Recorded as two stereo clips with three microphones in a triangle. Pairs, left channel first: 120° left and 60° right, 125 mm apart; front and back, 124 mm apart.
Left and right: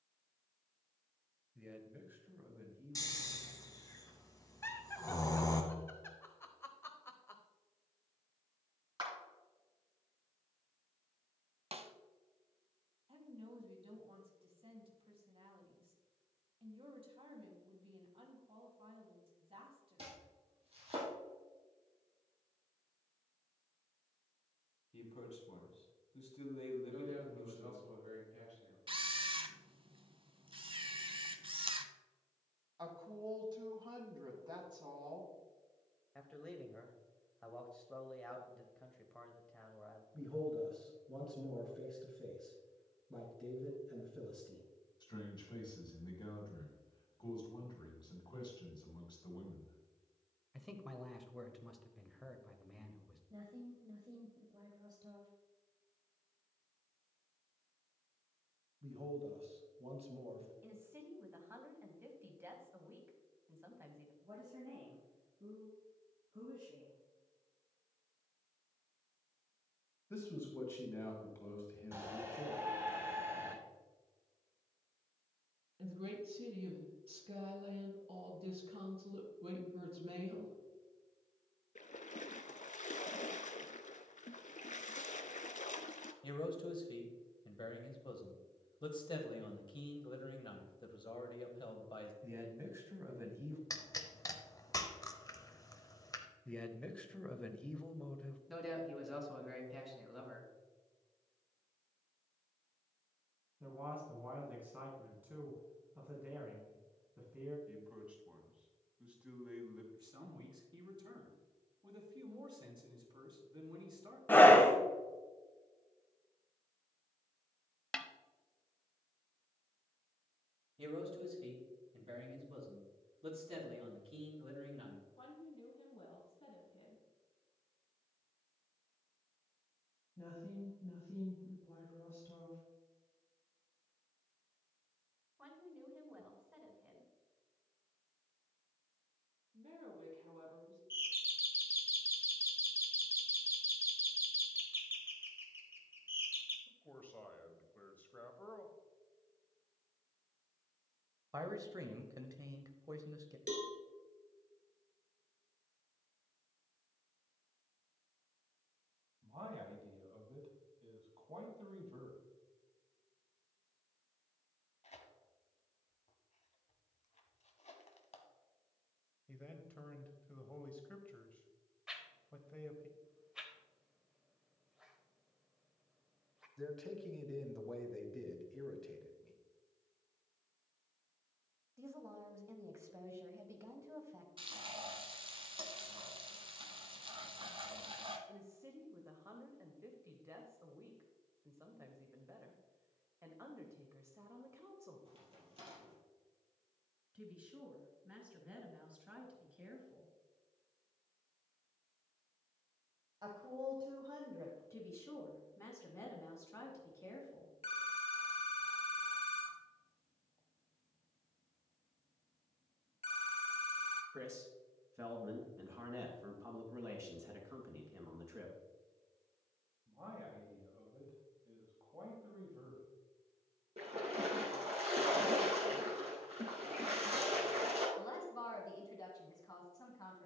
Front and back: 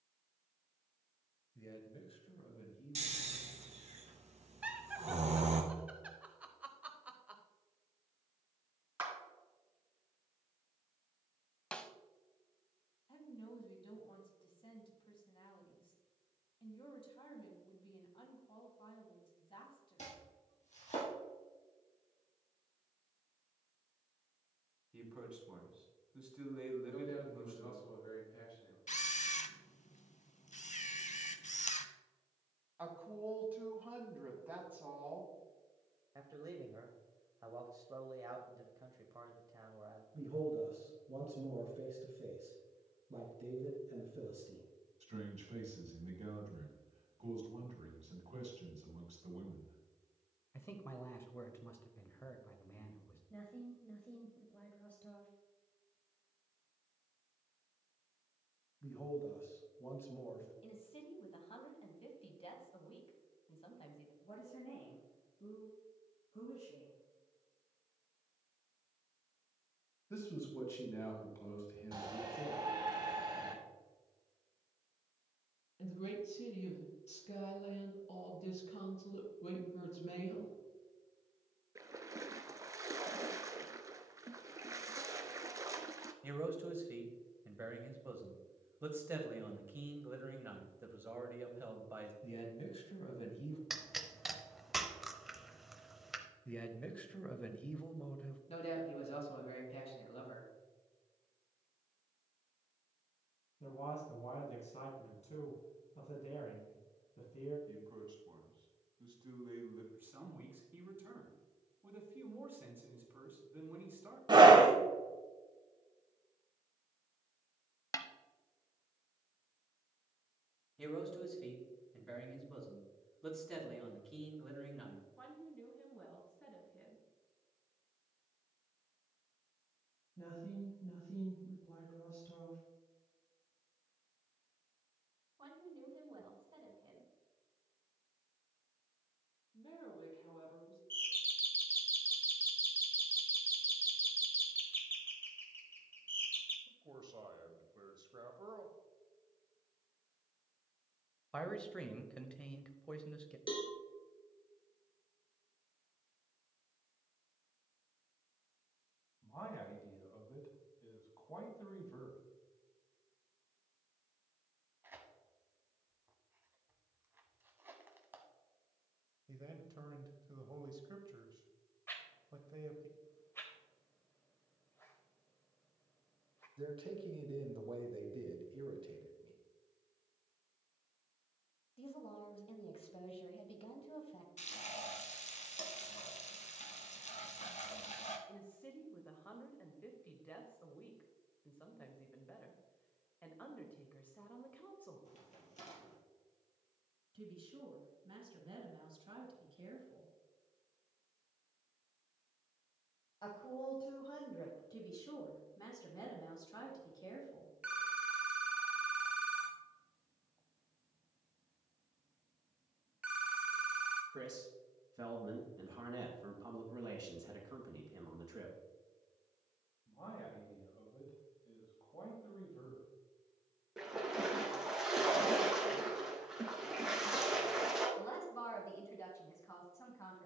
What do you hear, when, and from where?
1.6 s a man speaking: 15° left, 1.0 m; by 4.0 s 10° left, 4 m
3.0 s snoring: straight behind, 1.2 m
4.6 s laughter: 125° left, 1.0 m
9.0 s a clap: 110° right, 3 m
11.7 s a snare drum: 80° right, 0.7 m
13.1 s a woman speaking: 35° right, 2.5 m
20.0 s chopping: 20° right, 3 m
24.9 s a man speaking: 100° left, 3.5 m
26.9 s a man speaking: 50° right, 3.5 m
28.9 s a camera shutter: 15° right, 0.6 m
32.8 s a woman speaking: 105° right, 2 m
36.1 s a man speaking: 165° right, 1.0 m
40.1 s a man speaking: 155° right, 2.5 m
45.0 s a man speaking: 165° left, 2.5 m
50.5 s a man speaking: 30° left, 0.9 m
53.3 s a woman speaking: 65° right, 1.3 m
58.8 s a man speaking: 65° right, 1.8 m
60.6 s a woman speaking: 5° left, 1.7 m
64.2 s a woman speaking: 15° right, 3.5 m
70.1 s a man speaking: 55° left, 1.8 m
71.9 s a shout: 125° right, 4 m
75.8 s a woman speaking: 25° right, 3 m
81.8 s a splash: 115° left, 0.6 m
86.2 s a man speaking: 120° left, 1.4 m
92.2 s a man speaking: 5° left, 1.7 m
93.7 s a pop: 95° left, 0.9 m
96.5 s a man speaking: 55° left, 0.9 m
98.5 s a man speaking: 30° left, 3 m
103.6 s a man speaking: 15° left, 2.5 m
107.7 s a man speaking: 140° right, 2.5 m
109.9 s a man speaking: 110° right, 3 m
114.3 s a scream: 175° right, 1.3 m
117.9 s a snare drum: 40° left, 0.6 m
120.8 s a man speaking: 85° right, 3 m
125.2 s a woman speaking: 80° left, 3.5 m
130.2 s a woman speaking: 55° left, 2 m
135.4 s a woman speaking: 135° right, 3.5 m
139.5 s a woman speaking: 45° right, 3.5 m
140.9 s a doorbell: 30° right, 1.3 m
146.7 s a man speaking: 175° right, 1.1 m
151.3 s a man speaking: 75° right, 1.0 m
153.5 s a cowbell: 50° right, 1.7 m
159.2 s a man speaking: 60° right, 2 m
164.8 s tearing paper: 110° left, 1.1 m
169.3 s a man speaking: 170° right, 1.0 m
171.9 s a whoosh: 15° left, 1.1 m
176.6 s a man speaking: 155° right, 1.5 m
181.8 s a woman speaking: straight ahead, 1.4 m
184.4 s frying: 15° right, 1.1 m
188.3 s a woman speaking: 50° right, 1.0 m
195.1 s a crack: 15° right, 3.5 m
197.1 s a woman speaking: 135° right, 3.5 m
203.2 s a woman speaking: 25° right, 1.3 m
204.7 s a woman speaking: 55° left, 3 m
207.6 s a phone ringing: 100° left, 1.1 m
214.1 s a man speaking: 125° right, 2.5 m
219.9 s a man speaking: 10° right, 2.0 m
223.8 s a splash: 95° right, 2.5 m
228.0 s a woman speaking: 65° left, 2.5 m